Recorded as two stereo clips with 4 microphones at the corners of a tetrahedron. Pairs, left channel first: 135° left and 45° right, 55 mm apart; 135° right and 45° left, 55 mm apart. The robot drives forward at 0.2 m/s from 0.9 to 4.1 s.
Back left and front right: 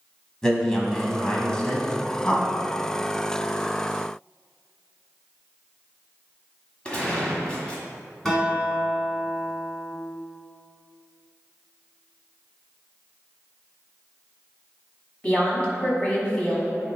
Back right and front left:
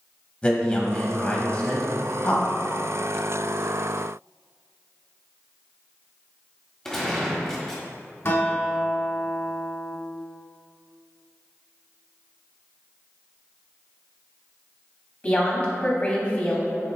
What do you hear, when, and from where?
0.4 s a man speaking: 165° right, 1.1 m; by 2.5 s 170° right, 1.3 m
6.8 s a gunshot: 160° left, 1.4 m
8.2 s a guitar: 140° right, 1.3 m
15.2 s a woman speaking: 175° right, 1.5 m